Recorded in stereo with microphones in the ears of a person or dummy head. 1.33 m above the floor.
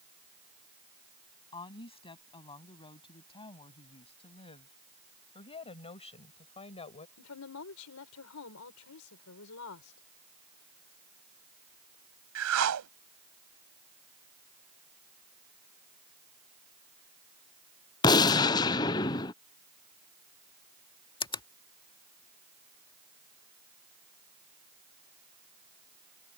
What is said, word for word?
On he stepped along the road to the town where he used to live, for he had a notion to find out what... From the moment she left her home, all trace of her was lost.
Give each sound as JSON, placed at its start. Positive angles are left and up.
{"t": 1.5, "sound": "a woman speaking", "side_deg": 25}
{"t": 7.2, "sound": "a woman speaking", "side_deg": 80}
{"t": 12.3, "sound": "a whoosh", "side_deg": -85}
{"t": 18.0, "sound": "a gunshot", "side_deg": 20}
{"t": 21.2, "sound": "a finger snap", "side_deg": 25}